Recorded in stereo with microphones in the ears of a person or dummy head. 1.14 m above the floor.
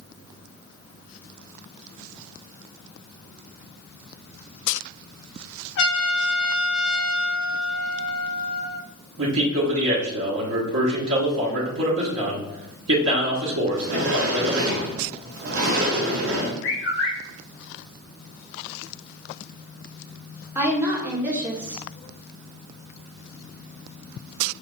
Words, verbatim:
We peeked over the edge, though, and heard Pershing tell the farmer to put up his gun, get down off his horse, and come to the tree. I am not ambitious.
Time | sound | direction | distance
5.8 | a trumpet | 70° left (ahead or behind) | 0.7 m
9.2 | a man speaking | 60° right (ahead or behind) | 1.0 m
13.7 | a sliding door | 75° right (ahead or behind) | 0.7 m
16.6 | a bird | 65° left (ahead or behind) | 1.1 m
20.6 | a woman speaking | 10° right (ahead or behind) | 0.6 m